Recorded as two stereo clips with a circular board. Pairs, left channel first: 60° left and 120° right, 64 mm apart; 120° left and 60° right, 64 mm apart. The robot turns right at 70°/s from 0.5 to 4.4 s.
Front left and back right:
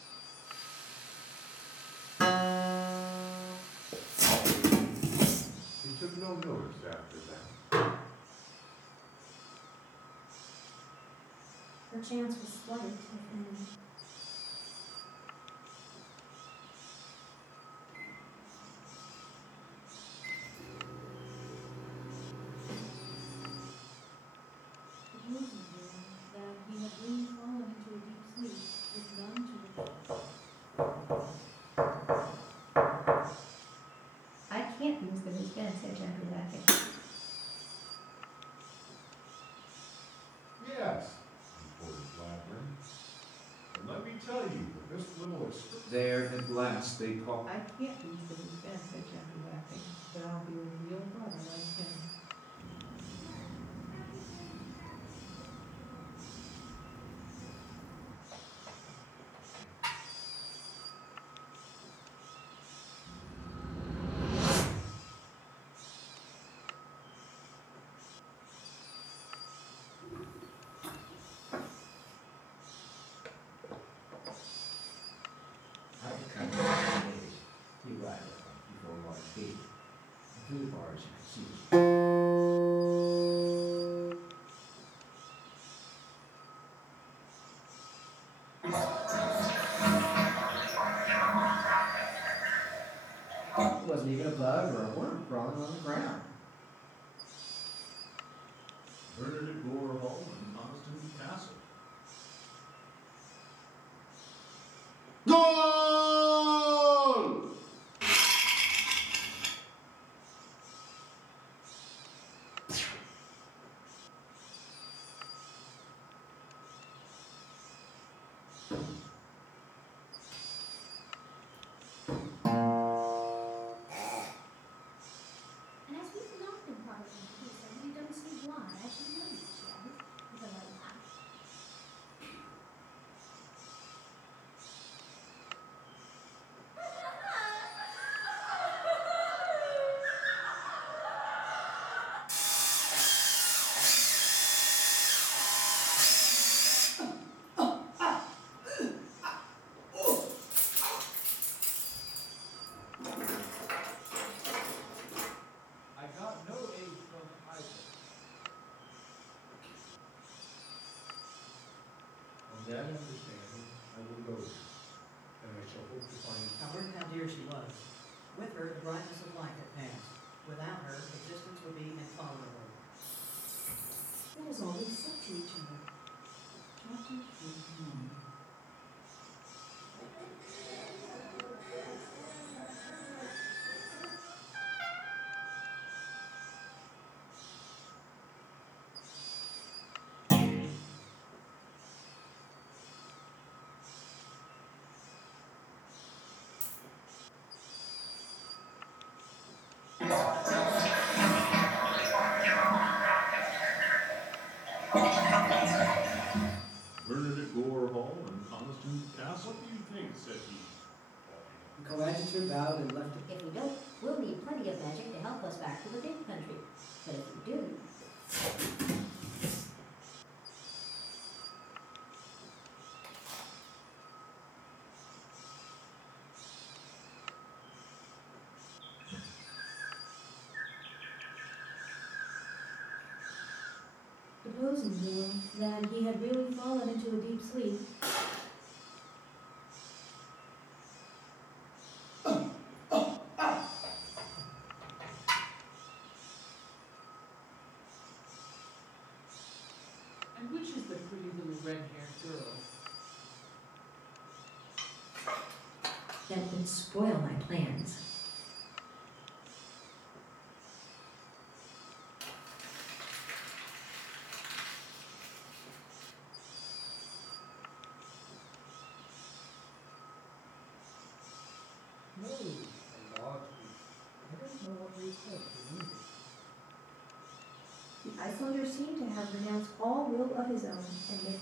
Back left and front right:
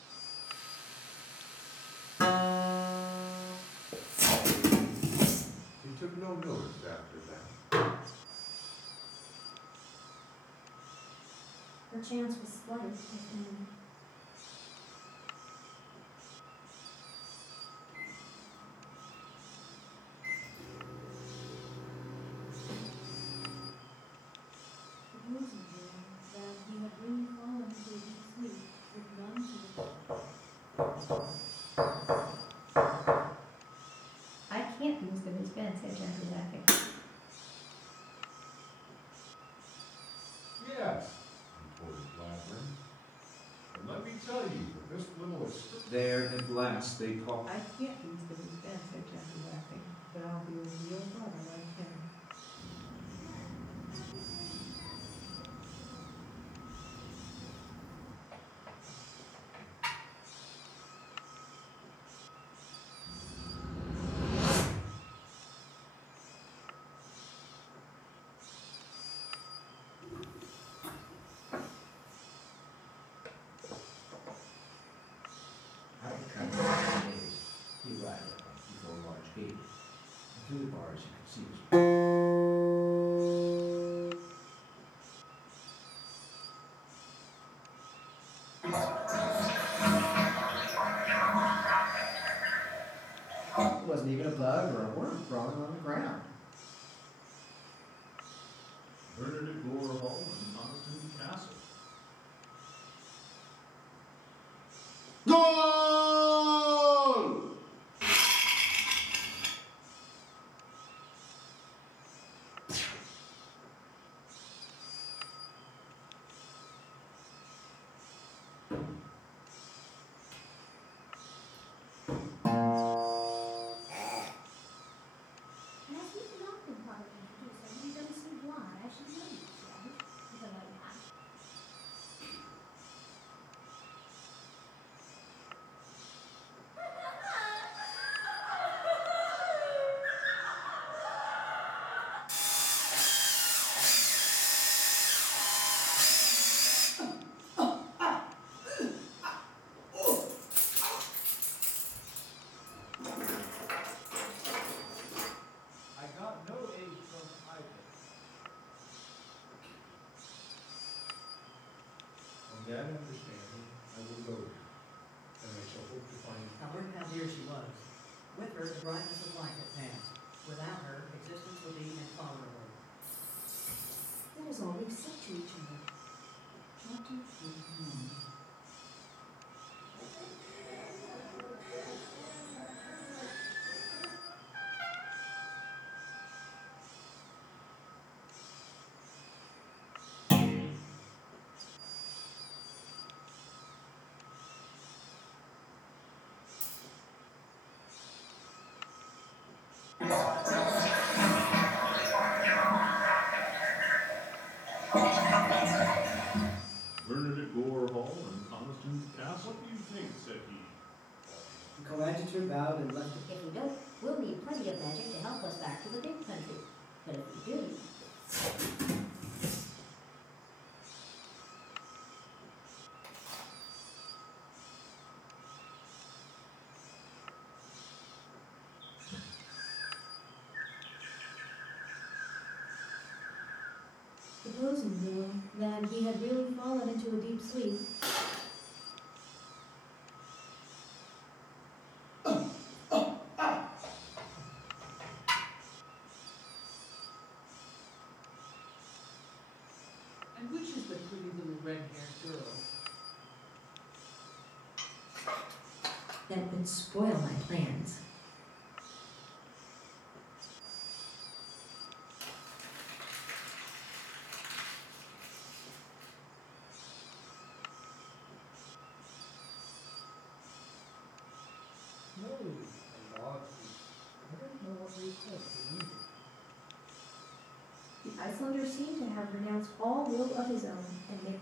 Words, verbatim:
He took no notice after that. Her chance was slight with him. That he had really fallen into a deep sleep with none to report. I can't be as good as Ben, said Jennifer laughing. Yes, reported Clavering. And let me tell you that this little is... There at last they call. I can't be as good as Ben, said Jennifer laughing, but I'll be a real brother like him. Through the bars, you could see this. There wasn't even a bug or a worm crawling on the ground. Bernadette Gore Hall in Coniston Castle. Goal! That understanding, I will go with you, and I shall hope to find... Now, look how dear she was. With her, the brightness of life had passed. Without her, existence would be intolerable. That is all we said to each other. Twenty feet long. Bernadette Gore Hall in Coniston Castle. What do you think, said he. The coadjutor bowed and left it. If we don't, we'll need plenty of magic to help us back to the big country. But if we do... Supposing, though, that he had really fallen into a deep sleep. And which is the pretty little red-haired girl? That would spoil my plans. No, and large piece. I don't know what we said to need it. The Icelander seemed to have renounced all will of his own and made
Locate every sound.
2.2 s a guitar: 125° left, 0.5 m; by 3.5 s 140° right, 0.5 m
3.9 s tape being pulled: 125° right, 0.6 m; by 5.5 s 95° right, 0.6 m
5.8 s a man speaking: straight ahead, 1.1 m
7.7 s dishes clattering: 150° right, 1.5 m
11.9 s a woman speaking: 125° left, 1.9 m
17.9 s a microwave: 5° right, 1.3 m
22.7 s a snare drum: 80° right, 1.2 m
25.1 s a woman speaking: 65° right, 1.1 m
29.8 s knocking: 75° right, 1.3 m
34.5 s a woman speaking: 105° left, 1.1 m
36.7 s breaking glass: 5° right, 1.0 m
40.6 s a man speaking: 175° right, 1.9 m
45.9 s a man speaking: 175° right, 1.2 m
47.5 s a woman speaking: 155° right, 1.5 m
52.5 s a child speaking: 115° left, 1.6 m
58.3 s a squeak: 135° right, 1.1 m
63.1 s a whoosh: 175° left, 0.8 m
70.0 s footsteps: 135° left, 1.3 m; by 72.1 s 150° right, 1.2 m
73.2 s a toilet flushing: 45° right, 0.5 m
76.0 s a man speaking: 55° left, 1.5 m
81.7 s a guitar: 160° left, 1.8 m
88.6 s a toilet flushing: 145° right, 1.4 m
93.8 s a man speaking: 25° left, 1.5 m
99.1 s a man speaking: 50° left, 1.7 m
105.3 s a shout: straight behind, 1.4 m
108.0 s a whoosh: 65° right, 0.6 m
112.7 s a gunshot: 120° right, 1.7 m
118.7 s a cupboard door: 85° left, 0.9 m
122.5 s a guitar: 110° right, 0.7 m
123.9 s a squeak: 135° right, 0.7 m
125.9 s a woman speaking: 150° left, 2.0 m
132.2 s whispering: 165° left, 1.2 m
136.8 s laughter: 65° right, 1.3 m
142.3 s a drill: 95° left, 1.5 m
147.0 s a shout: 90° right, 1.2 m
150.0 s keys jangling: 105° right, 1.1 m
155.9 s a man speaking: 105° right, 1.3 m
159.6 s whispering: 10° right, 1.1 m
162.5 s a man speaking: 70° left, 1.9 m
166.6 s a man speaking: 95° left, 1.8 m
173.0 s a running tap: 120° left, 1.8 m
174.3 s a woman speaking: 85° left, 1.4 m
176.8 s a woman speaking: 75° right, 1.0 m
179.8 s a squeak: 110° right, 1.4 m
184.2 s a trumpet: 145° left, 0.6 m
190.3 s a clunk: 55° left, 1.5 m
196.6 s a dropped coin: 35° right, 1.1 m
200.0 s a toilet flushing: 165° left, 0.9 m
207.0 s a man speaking: 130° left, 1.4 m
209.4 s a man speaking: 170° left, 1.3 m
211.8 s a man speaking: 55° right, 1.2 m
213.3 s a woman speaking: 100° left, 1.0 m
218.0 s tape being pulled: 65° right, 1.3 m
223.0 s a crack: 145° left, 1.4 m
228.8 s a bird: 150° left, 1.7 m
234.4 s a woman speaking: 50° left, 1.3 m
238.0 s a gunshot: 30° left, 0.6 m
242.2 s a shout: 170° right, 1.9 m
243.8 s a squeak: 50° left, 1.1 m
250.3 s a woman speaking: 105° right, 1.2 m
254.8 s footsteps: 130° left, 1.9 m; by 256.2 s 105° left, 1.6 m
256.3 s a woman speaking: 70° right, 1.2 m
262.2 s crumpling: 65° right, 1.3 m
272.1 s a man speaking: 55° right, 1.4 m
278.0 s a woman speaking: 110° left, 1.8 m